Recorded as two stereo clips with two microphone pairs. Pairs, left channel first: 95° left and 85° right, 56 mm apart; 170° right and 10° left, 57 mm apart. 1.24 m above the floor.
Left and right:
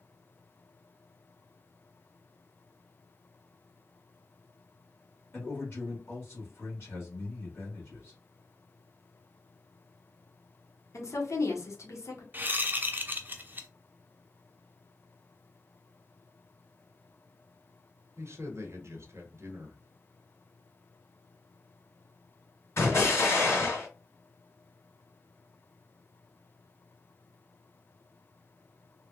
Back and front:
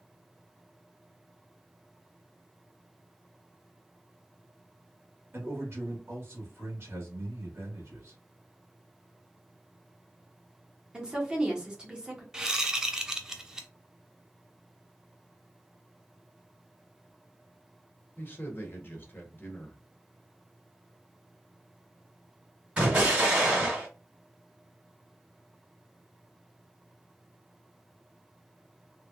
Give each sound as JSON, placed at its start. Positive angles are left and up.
{"t": 5.3, "sound": "a man speaking", "azimuth_deg": 50, "distance_m": 1.7}
{"t": 10.9, "sound": "a woman speaking", "azimuth_deg": 85, "distance_m": 1.1}
{"t": 12.3, "sound": "a whoosh", "azimuth_deg": -65, "distance_m": 0.5}
{"t": 18.2, "sound": "a man speaking", "azimuth_deg": -120, "distance_m": 0.8}
{"t": 22.8, "sound": "an explosion", "azimuth_deg": 70, "distance_m": 2.0}